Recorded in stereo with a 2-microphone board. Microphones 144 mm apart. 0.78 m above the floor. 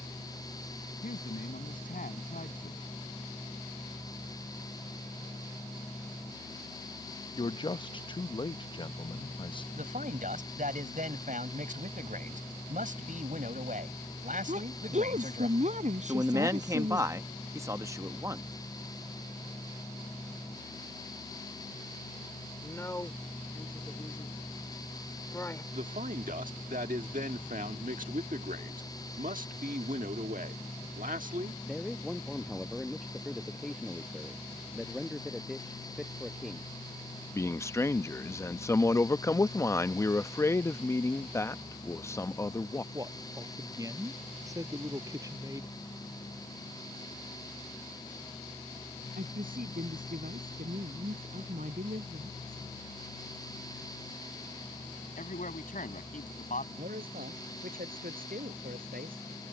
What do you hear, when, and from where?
1.0 s a man speaking: 70° left (ahead or behind)
7.3 s a man speaking: 35° left (ahead or behind)
9.8 s a man speaking: 65° right (ahead or behind)
14.5 s a woman speaking: 55° right (ahead or behind)
16.1 s a man speaking: 20° right (ahead or behind)
22.6 s a woman speaking: 15° left (ahead or behind)
25.7 s a man speaking: 70° right (ahead or behind)
31.6 s a man speaking: centre (ahead or behind)
37.4 s a man speaking: 20° left (ahead or behind)
42.9 s a man speaking: 25° right (ahead or behind)
49.2 s a woman speaking: 75° right (ahead or behind)
55.2 s a man speaking: 65° left (ahead or behind)
56.8 s a man speaking: 85° right